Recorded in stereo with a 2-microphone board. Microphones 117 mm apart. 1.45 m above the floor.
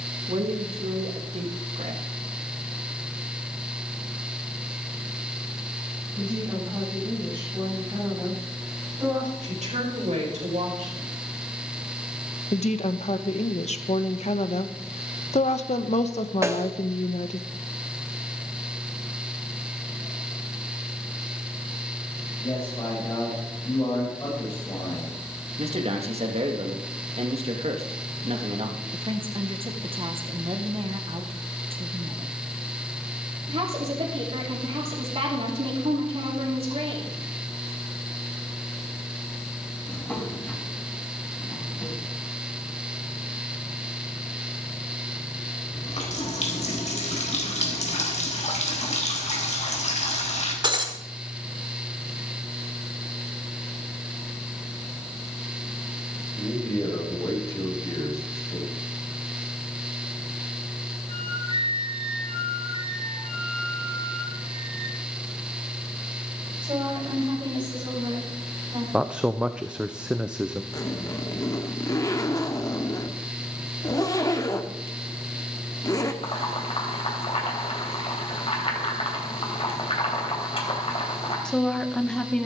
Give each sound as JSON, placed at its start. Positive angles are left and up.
{"t": 0.3, "sound": "a woman speaking", "side_deg": -80, "distance_m": 2.5}
{"t": 6.2, "sound": "a woman speaking", "side_deg": -20, "distance_m": 9.0}
{"t": 9.4, "sound": "a woman speaking", "side_deg": -80, "distance_m": 6.0}
{"t": 12.5, "sound": "a woman speaking", "side_deg": 70, "distance_m": 1.1}
{"t": 16.4, "sound": "a snare drum", "side_deg": -25, "distance_m": 1.0}
{"t": 22.4, "sound": "a man speaking", "side_deg": 30, "distance_m": 6.5}
{"t": 25.6, "sound": "a man speaking", "side_deg": -60, "distance_m": 2.0}
{"t": 28.9, "sound": "a woman speaking", "side_deg": -50, "distance_m": 1.3}
{"t": 33.5, "sound": "a woman speaking", "side_deg": -60, "distance_m": 4.5}
{"t": 39.9, "sound": "a drawer", "side_deg": 10, "distance_m": 3.0}
{"t": 45.7, "sound": "a running tap", "side_deg": 80, "distance_m": 4.0}
{"t": 50.6, "sound": "breaking glass", "side_deg": -40, "distance_m": 1.5}
{"t": 56.4, "sound": "a man speaking", "side_deg": 30, "distance_m": 8.5}
{"t": 61.1, "sound": "a flute", "side_deg": -65, "distance_m": 3.0}
{"t": 66.6, "sound": "a woman speaking", "side_deg": -45, "distance_m": 8.0}
{"t": 68.9, "sound": "a man speaking", "side_deg": -10, "distance_m": 0.6}
{"t": 70.7, "sound": "a zipper", "side_deg": 30, "distance_m": 1.2}
{"t": 76.2, "sound": "boiling", "side_deg": 55, "distance_m": 3.0}
{"t": 81.5, "sound": "a woman speaking", "side_deg": 5, "distance_m": 1.4}